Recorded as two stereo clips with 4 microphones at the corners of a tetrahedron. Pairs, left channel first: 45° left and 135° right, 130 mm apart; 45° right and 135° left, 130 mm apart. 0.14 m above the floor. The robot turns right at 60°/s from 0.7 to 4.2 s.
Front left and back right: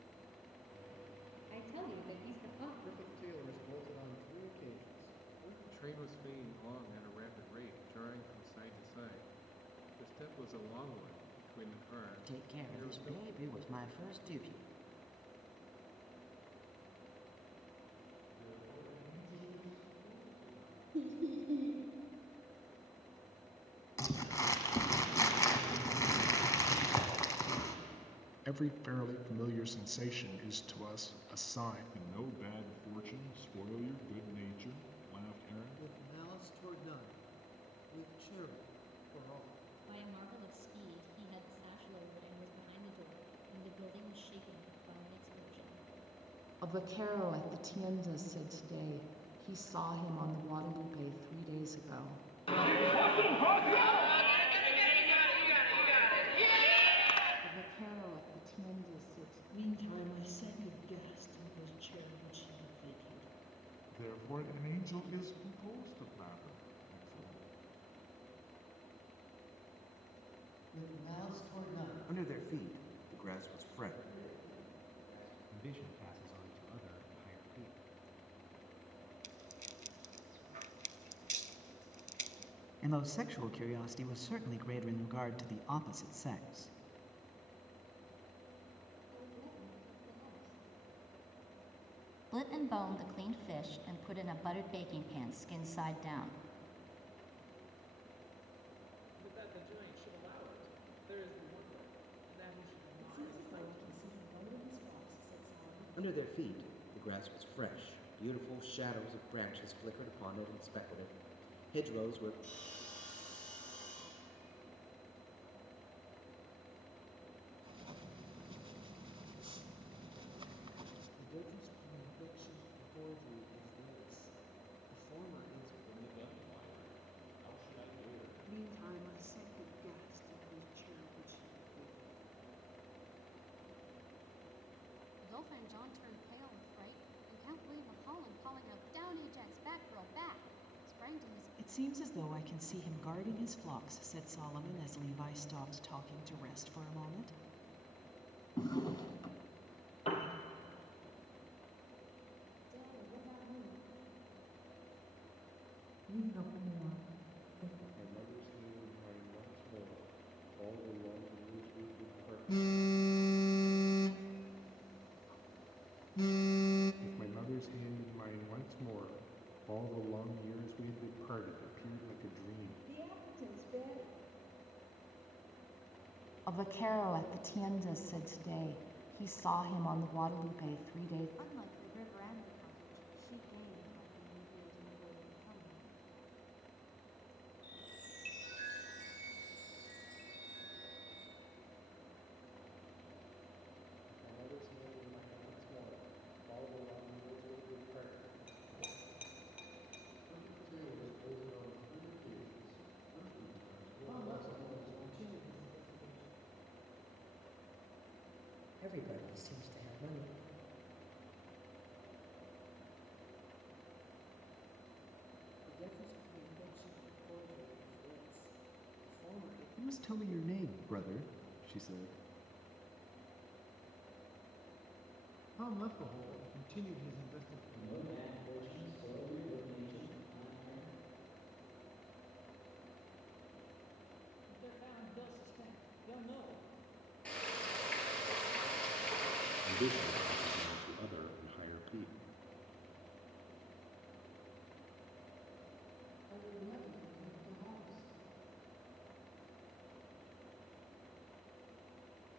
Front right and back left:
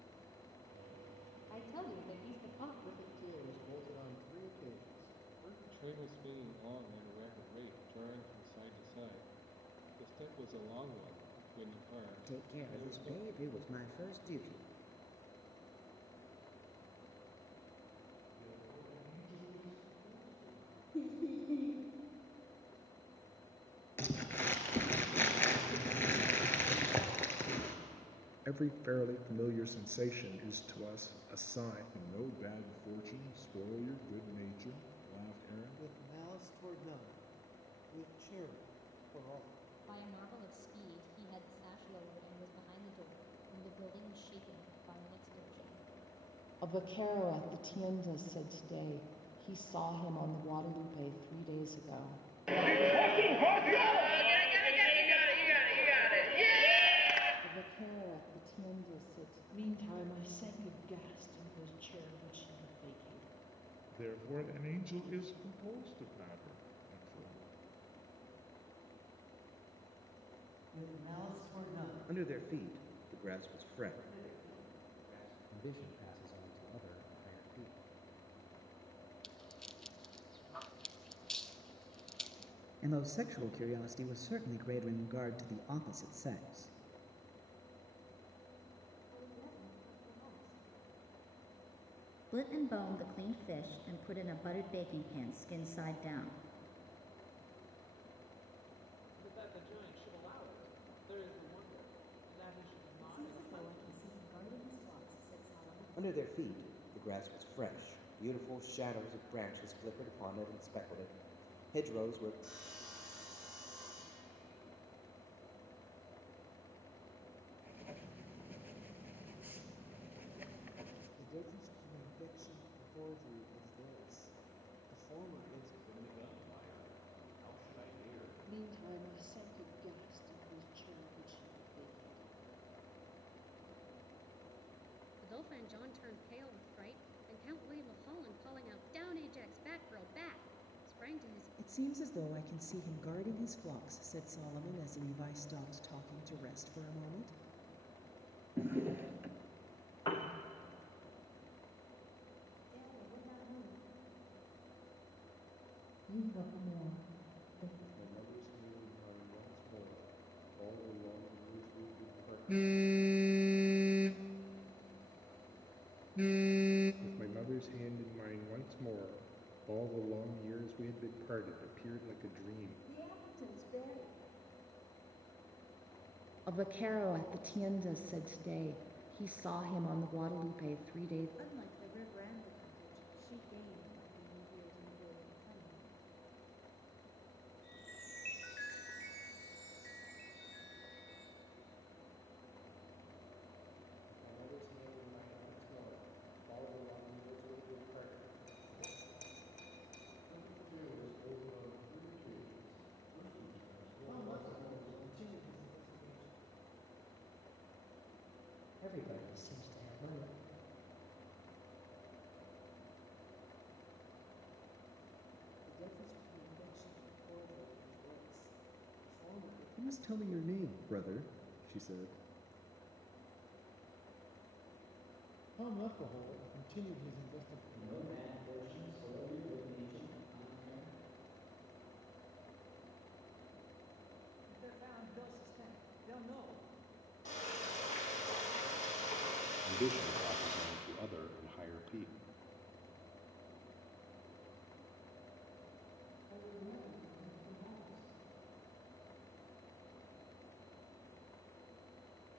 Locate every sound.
1.5 s a woman speaking: 120° right, 3.5 m; by 2.7 s 45° right, 3.5 m
2.8 s a man speaking: 55° right, 3 m; by 5.6 s 25° left, 3 m
5.7 s a man speaking: 100° left, 1.7 m
12.2 s a woman speaking: 65° right, 1.4 m
18.3 s a man speaking: 15° left, 10 m
20.9 s laughter: 105° right, 5.5 m
24.0 s crumpling: 10° left, 1.9 m
28.4 s a man speaking: 130° left, 1.0 m
31.9 s a man speaking: 25° right, 1.5 m
35.8 s a man speaking: 20° left, 1.8 m
39.9 s a woman speaking: 95° right, 2.5 m
46.6 s a woman speaking: 80° right, 1.8 m
52.5 s a shout: 55° left, 1.8 m
57.4 s a woman speaking: 40° right, 1.4 m
59.5 s a woman speaking: 30° left, 2.5 m
63.9 s a man speaking: 60° left, 1.8 m
70.7 s a man speaking: 85° left, 6 m
72.1 s a man speaking: 80° left, 1.5 m
74.0 s a man speaking: 45° left, 9.5 m
75.5 s a man speaking: 60° right, 1.3 m
79.2 s a rattle: 130° right, 0.6 m
82.8 s a man speaking: 135° left, 1.1 m
89.1 s a woman speaking: 80° right, 6 m
92.3 s a woman speaking: 40° right, 1.3 m
99.2 s a woman speaking: 75° right, 3 m
103.0 s a woman speaking: 95° right, 5.5 m
106.0 s a man speaking: 15° left, 1.8 m
112.4 s sawing: 50° left, 5.5 m
117.6 s writing: 155° right, 1.2 m
121.2 s a woman speaking: 15° left, 2.5 m
125.8 s a man speaking: 25° left, 6 m
128.4 s a woman speaking: 160° left, 1.6 m
135.2 s a woman speaking: 145° right, 1.1 m
141.6 s a woman speaking: 40° right, 1.3 m
148.6 s a drawer: 75° left, 1.0 m
150.1 s a piano: 10° left, 3 m
152.7 s a woman speaking: 70° right, 8 m
156.1 s a woman speaking: 75° right, 2 m
157.8 s a man speaking: 30° right, 4 m
162.5 s a phone buzzing: 65° left, 0.8 m
167.0 s a man speaking: 65° left, 1.4 m
172.9 s a woman speaking: 65° right, 5 m
176.5 s a woman speaking: 80° left, 1.1 m
181.4 s a woman speaking: straight ahead, 2.0 m
187.6 s a chime: 115° right, 5 m
194.1 s a man speaking: 10° right, 5 m
198.5 s a clink: 55° right, 3.5 m
200.3 s a man speaking: 5° right, 8.5 m
204.1 s a man speaking: 50° right, 4.5 m
208.8 s a man speaking: 70° right, 4 m
215.7 s a woman speaking: 30° right, 4 m
219.8 s a man speaking: 120° left, 1.1 m
225.6 s a man speaking: 30° right, 1.5 m
227.7 s a man speaking: 75° left, 8 m
234.5 s a man speaking: 65° left, 6 m
237.2 s frying: 35° right, 4.5 m
239.7 s a man speaking: 145° right, 1.8 m
246.3 s a woman speaking: 10° right, 8.5 m